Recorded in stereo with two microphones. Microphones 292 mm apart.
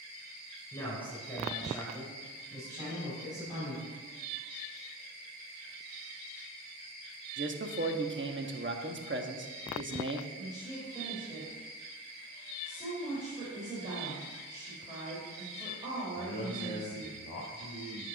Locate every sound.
0.7 s a man speaking: 10° left (ahead or behind), 3 m; by 3.9 s 15° right (ahead or behind), 4.5 m
7.4 s a man speaking: 40° right (ahead or behind), 0.8 m
10.4 s a woman speaking: 15° right (ahead or behind), 2.5 m
16.2 s a man speaking: 30° left (ahead or behind), 2 m